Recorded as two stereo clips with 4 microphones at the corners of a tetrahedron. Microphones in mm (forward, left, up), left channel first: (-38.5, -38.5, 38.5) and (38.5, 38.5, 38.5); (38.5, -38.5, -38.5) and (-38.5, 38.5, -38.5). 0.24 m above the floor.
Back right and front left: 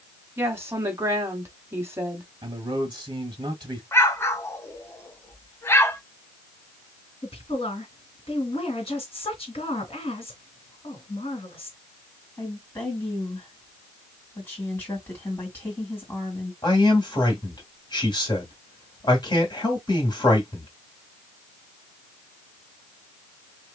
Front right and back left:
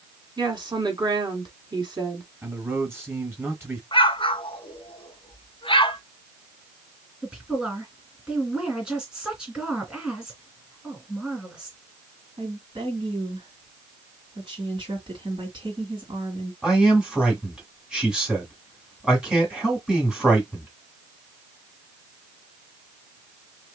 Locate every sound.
0.4 s a woman speaking: 105° left, 1.4 m
2.4 s a man speaking: 75° left, 1.3 m
3.9 s an explosion: 70° right, 0.5 m
7.2 s a woman speaking: 145° right, 2 m
12.4 s a woman speaking: 160° left, 2.5 m
16.6 s a man speaking: 145° right, 2.0 m